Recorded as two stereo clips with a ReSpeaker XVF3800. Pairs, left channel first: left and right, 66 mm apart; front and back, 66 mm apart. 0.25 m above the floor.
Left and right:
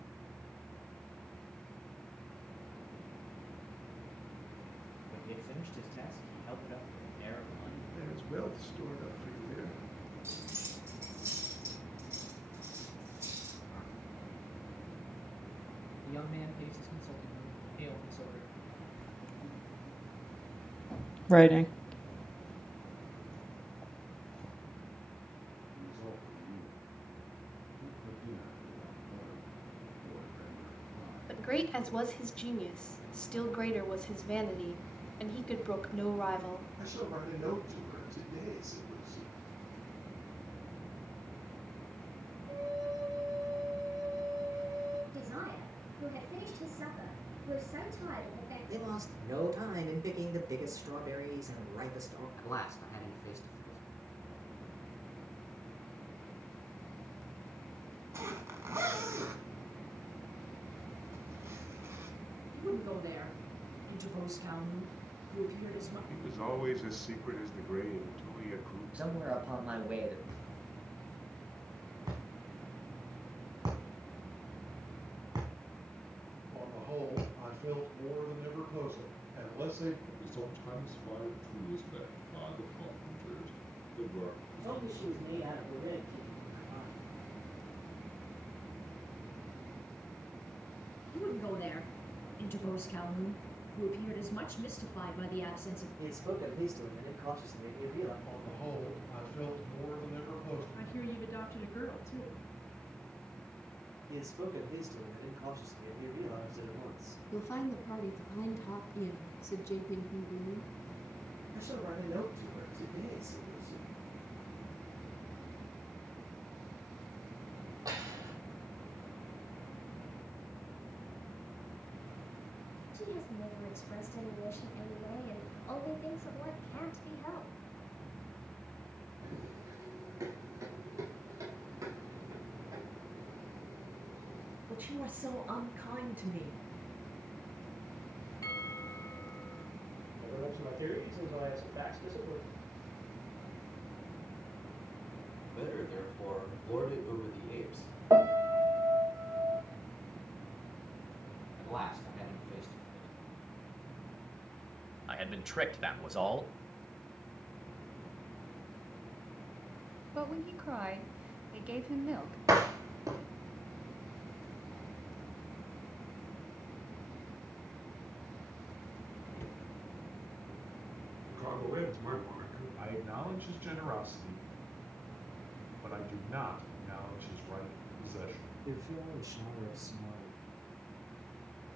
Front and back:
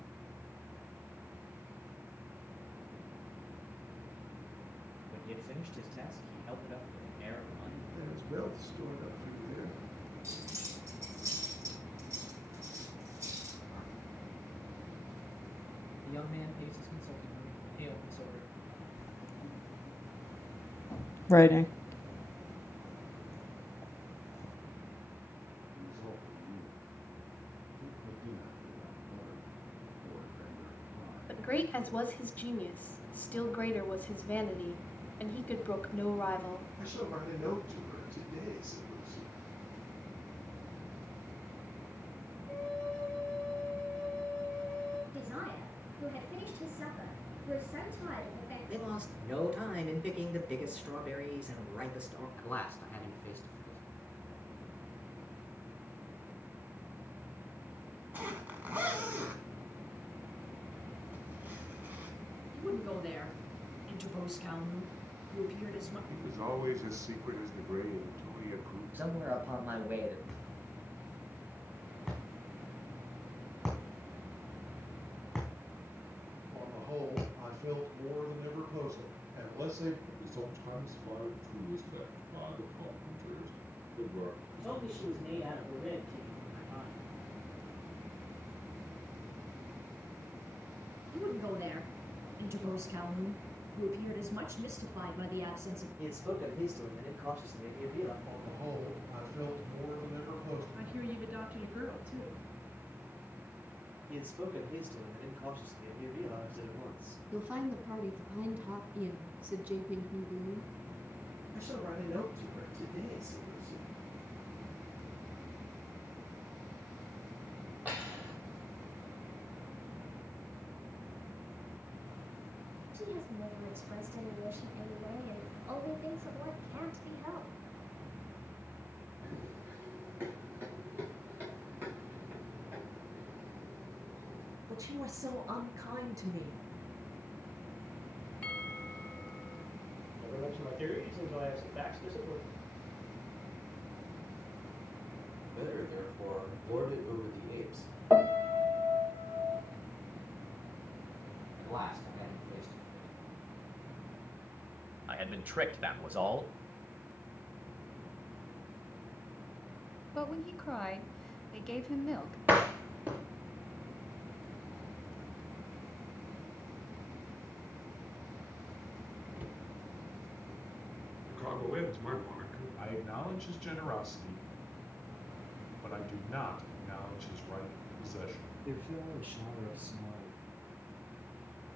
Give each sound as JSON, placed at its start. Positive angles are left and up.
{"t": 5.1, "sound": "a man speaking", "azimuth_deg": 120, "distance_m": 1.9}
{"t": 7.9, "sound": "a man speaking", "azimuth_deg": 170, "distance_m": 3.0}
{"t": 10.2, "sound": "keys jangling", "azimuth_deg": -140, "distance_m": 6.5}
{"t": 13.7, "sound": "a whoosh", "azimuth_deg": 135, "distance_m": 4.5}
{"t": 16.0, "sound": "a man speaking", "azimuth_deg": 45, "distance_m": 1.5}
{"t": 19.0, "sound": "writing", "azimuth_deg": 20, "distance_m": 0.6}
{"t": 25.7, "sound": "a man speaking", "azimuth_deg": -130, "distance_m": 4.5}
{"t": 31.3, "sound": "a woman speaking", "azimuth_deg": 30, "distance_m": 1.3}
{"t": 36.8, "sound": "a man speaking", "azimuth_deg": -120, "distance_m": 7.5}
{"t": 42.5, "sound": "a flute", "azimuth_deg": -80, "distance_m": 2.5}
{"t": 45.1, "sound": "a man speaking", "azimuth_deg": -115, "distance_m": 3.0}
{"t": 48.7, "sound": "a man speaking", "azimuth_deg": -105, "distance_m": 3.5}
{"t": 52.4, "sound": "a man speaking", "azimuth_deg": 65, "distance_m": 3.0}
{"t": 58.1, "sound": "a zipper", "azimuth_deg": -125, "distance_m": 1.8}
{"t": 62.5, "sound": "a woman speaking", "azimuth_deg": -95, "distance_m": 3.5}
{"t": 66.1, "sound": "a man speaking", "azimuth_deg": 175, "distance_m": 2.0}
{"t": 68.9, "sound": "a man speaking", "azimuth_deg": -145, "distance_m": 1.8}
{"t": 70.3, "sound": "a thud", "azimuth_deg": -95, "distance_m": 4.5}
{"t": 76.5, "sound": "a man speaking", "azimuth_deg": -145, "distance_m": 6.0}
{"t": 80.1, "sound": "a man speaking", "azimuth_deg": 140, "distance_m": 5.5}
{"t": 84.5, "sound": "a man speaking", "azimuth_deg": -105, "distance_m": 6.0}
{"t": 91.1, "sound": "a woman speaking", "azimuth_deg": 140, "distance_m": 3.5}
{"t": 96.0, "sound": "a man speaking", "azimuth_deg": -115, "distance_m": 9.5}
{"t": 98.2, "sound": "a man speaking", "azimuth_deg": 135, "distance_m": 5.0}
{"t": 100.8, "sound": "a woman speaking", "azimuth_deg": 120, "distance_m": 3.5}
{"t": 104.1, "sound": "a man speaking", "azimuth_deg": -120, "distance_m": 6.0}
{"t": 107.3, "sound": "a woman speaking", "azimuth_deg": 120, "distance_m": 2.5}
{"t": 111.5, "sound": "a man speaking", "azimuth_deg": -135, "distance_m": 8.0}
{"t": 117.8, "sound": "cutlery clinking", "azimuth_deg": -115, "distance_m": 6.0}
{"t": 122.9, "sound": "a woman speaking", "azimuth_deg": 130, "distance_m": 2.5}
{"t": 129.2, "sound": "running footsteps", "azimuth_deg": -125, "distance_m": 7.0}
{"t": 134.7, "sound": "a woman speaking", "azimuth_deg": -150, "distance_m": 3.5}
{"t": 138.4, "sound": "a bell", "azimuth_deg": 70, "distance_m": 3.0}
{"t": 140.2, "sound": "a man speaking", "azimuth_deg": -110, "distance_m": 7.0}
{"t": 145.5, "sound": "a man speaking", "azimuth_deg": 145, "distance_m": 6.0}
{"t": 148.1, "sound": "a piano", "azimuth_deg": -130, "distance_m": 2.0}
{"t": 151.6, "sound": "a man speaking", "azimuth_deg": -175, "distance_m": 4.0}
{"t": 155.1, "sound": "a man speaking", "azimuth_deg": -165, "distance_m": 1.1}
{"t": 160.2, "sound": "a woman speaking", "azimuth_deg": -70, "distance_m": 1.2}
{"t": 162.5, "sound": "a door slam", "azimuth_deg": -115, "distance_m": 4.0}
{"t": 169.4, "sound": "a cupboard door", "azimuth_deg": 125, "distance_m": 1.3}
{"t": 171.3, "sound": "a man speaking", "azimuth_deg": -100, "distance_m": 3.5}
{"t": 172.8, "sound": "a man speaking", "azimuth_deg": -80, "distance_m": 1.6}
{"t": 178.7, "sound": "a man speaking", "azimuth_deg": -115, "distance_m": 5.0}